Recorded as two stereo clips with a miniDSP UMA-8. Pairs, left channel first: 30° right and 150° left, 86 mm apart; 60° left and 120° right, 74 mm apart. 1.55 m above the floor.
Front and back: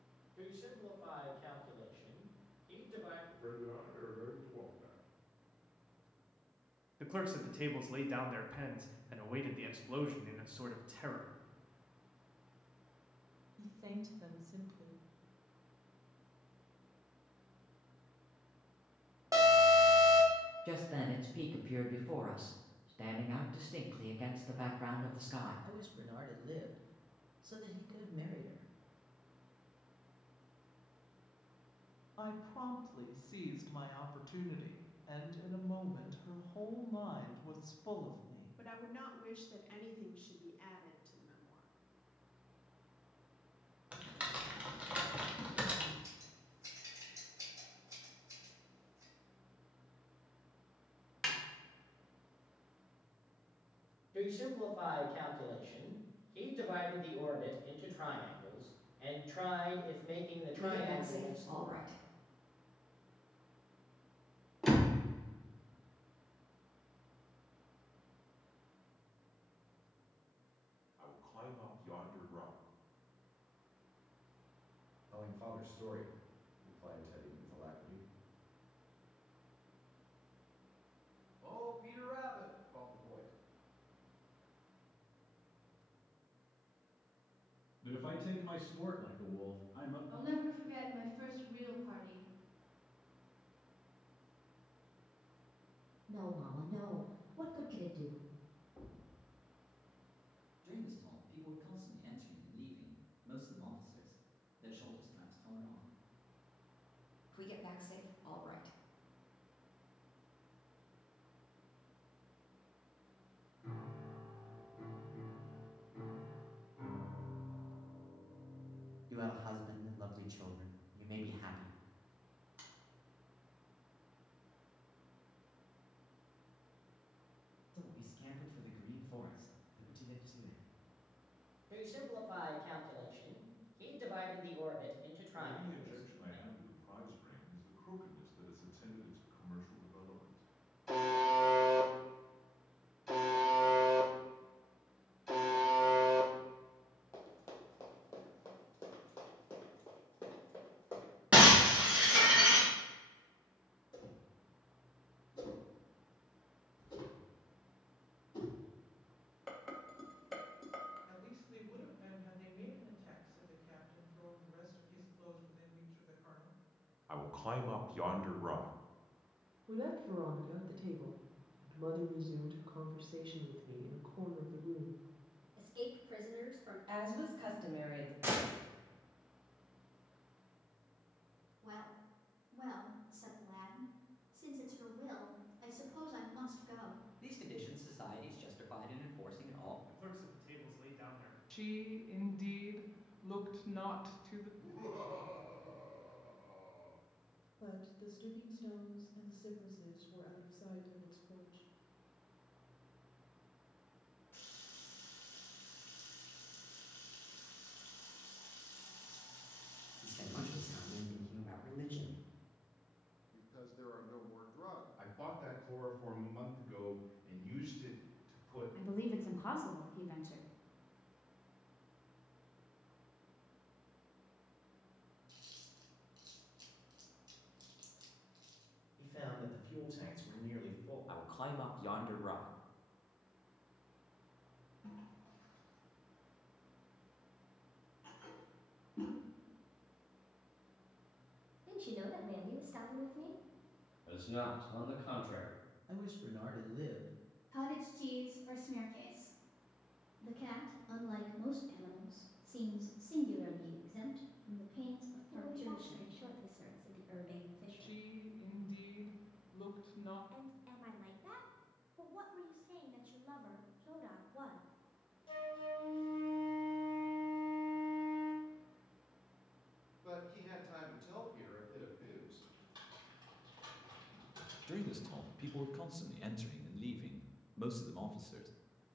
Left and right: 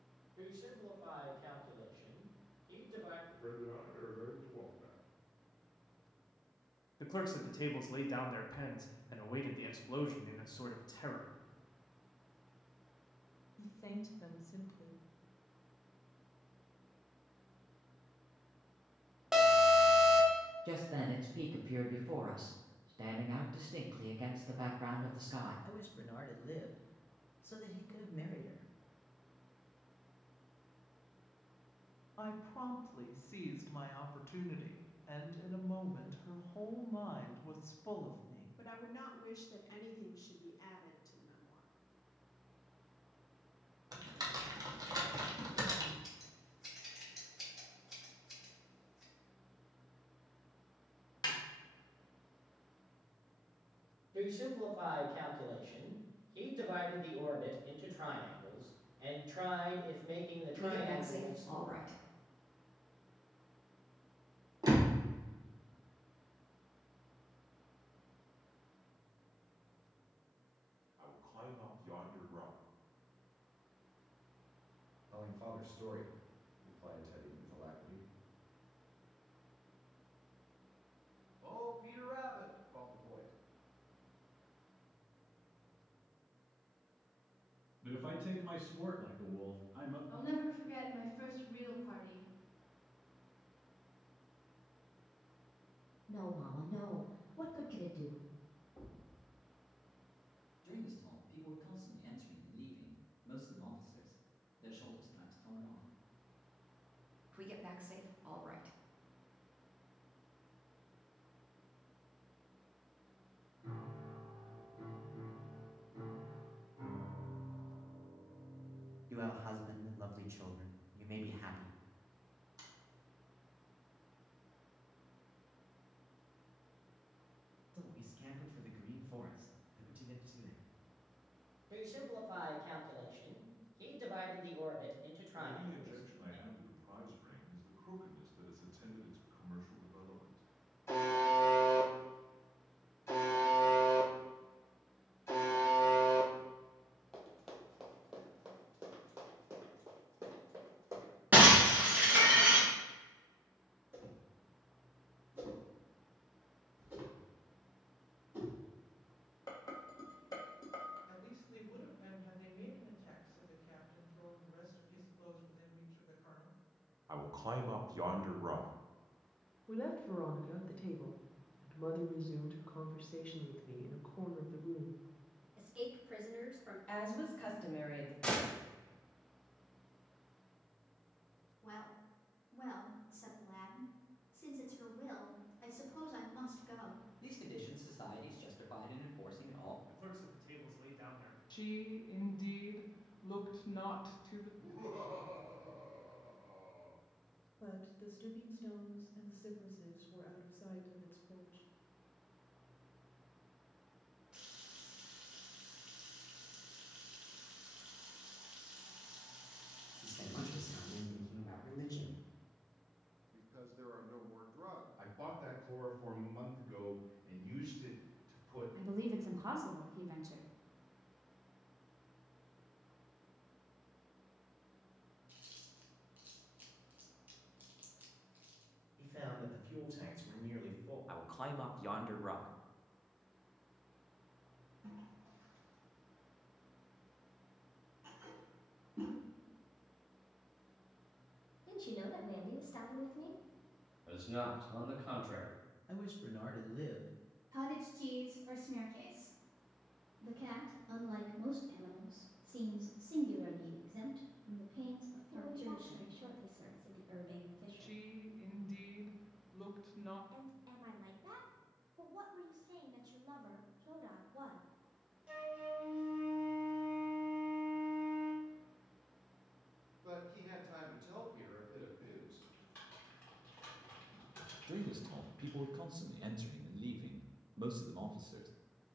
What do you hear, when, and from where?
0.4 s a man speaking: 130° right, 1.7 m
3.3 s a man speaking: 120° left, 1.6 m
7.0 s a man speaking: 75° left, 0.7 m
13.6 s a woman speaking: 105° left, 0.6 m
19.3 s an alarm: 165° left, 0.8 m
20.6 s a man speaking: 135° right, 0.6 m
25.6 s a man speaking: 120° left, 0.7 m
32.2 s a woman speaking: 10° left, 0.6 m
38.6 s a woman speaking: 45° left, 0.8 m
43.9 s typing on a keyboard: 135° right, 0.7 m
46.0 s scissors: 155° left, 1.4 m
51.2 s a snare drum: 55° left, 0.7 m
54.1 s a man speaking: 110° right, 1.9 m
60.5 s a woman speaking: 115° left, 1.0 m
64.6 s a door slam: 115° right, 0.9 m
71.0 s a man speaking: 120° right, 1.5 m
75.1 s a man speaking: 150° right, 1.6 m
81.4 s a man speaking: 145° right, 1.8 m
87.8 s a man speaking: 50° right, 1.4 m
90.1 s a woman speaking: 115° left, 2.0 m
96.1 s a woman speaking: 110° left, 1.0 m
98.8 s a thud: 40° left, 1.1 m
100.6 s a man speaking: 90° left, 1.8 m
107.3 s a woman speaking: 50° right, 0.8 m
113.6 s a piano: 130° right, 1.9 m
119.1 s a man speaking: 170° right, 0.8 m
122.6 s a finger snap: 145° right, 1.4 m
127.7 s a man speaking: 50° right, 1.2 m
131.7 s a man speaking: 155° right, 1.4 m
135.4 s a man speaking: 90° right, 1.2 m
140.9 s a buzzer: 55° left, 1.6 m
147.1 s running footsteps: 20° right, 1.7 m; by 151.1 s 95° right, 3 m
151.3 s breaking glass: 150° right, 1.6 m
153.9 s a whoosh: 65° right, 1.7 m
159.5 s dishes clattering: 55° left, 0.8 m
161.1 s a woman speaking: 70° left, 1.8 m
167.1 s a man speaking: 135° right, 0.6 m
169.7 s a woman speaking: 135° left, 0.8 m
175.6 s a woman speaking: 165° left, 1.2 m
176.9 s a woman speaking: 130° left, 1.4 m
178.2 s a gunshot: 130° left, 0.7 m
181.6 s a woman speaking: 125° left, 1.7 m
187.2 s a man speaking: 50° left, 0.9 m
189.9 s a man speaking: 135° right, 1.8 m
191.5 s a woman speaking: 55° left, 0.7 m
194.6 s laughter: 140° right, 1.8 m
197.6 s a woman speaking: straight ahead, 0.9 m
204.3 s a running tap: 60° right, 0.7 m
210.0 s a man speaking: 40° left, 0.9 m
213.3 s a man speaking: 70° right, 0.6 m
215.0 s a man speaking: 130° right, 1.7 m
218.8 s a woman speaking: 90° right, 0.7 m
225.3 s chewing: straight behind, 0.8 m
229.0 s a man speaking: 75° right, 1.7 m
231.1 s a man speaking: 25° right, 0.6 m
234.8 s a toilet flushing: 85° right, 0.9 m
241.7 s a woman speaking: 80° left, 1.0 m
244.1 s a man speaking: 40° right, 1.1 m
245.9 s a man speaking: 130° left, 0.7 m
247.5 s a woman speaking: 90° right, 1.2 m
250.2 s a woman speaking: 115° right, 0.8 m
255.3 s a woman speaking: 130° right, 1.2 m
257.8 s a woman speaking: 25° right, 0.6 m
260.3 s a woman speaking: 135° right, 0.9 m
265.3 s a flute: 45° right, 0.6 m
270.0 s a man speaking: 115° right, 1.6 m
272.4 s typing on a keyboard: 120° left, 1.8 m
274.7 s a man speaking: 115° right, 0.5 m